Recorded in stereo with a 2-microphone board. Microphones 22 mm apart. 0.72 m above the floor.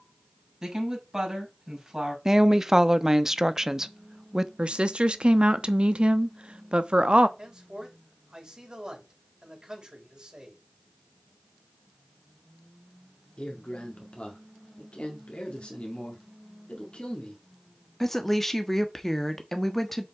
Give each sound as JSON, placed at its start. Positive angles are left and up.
{"t": 0.6, "sound": "a woman speaking", "side_deg": -20, "distance_m": 5.0}
{"t": 2.2, "sound": "a woman speaking", "side_deg": -20, "distance_m": 0.7}
{"t": 4.6, "sound": "a woman speaking", "side_deg": -50, "distance_m": 0.8}
{"t": 7.4, "sound": "a man speaking", "side_deg": -30, "distance_m": 5.0}
{"t": 13.4, "sound": "a man speaking", "side_deg": 55, "distance_m": 1.8}
{"t": 18.0, "sound": "a woman speaking", "side_deg": 10, "distance_m": 0.9}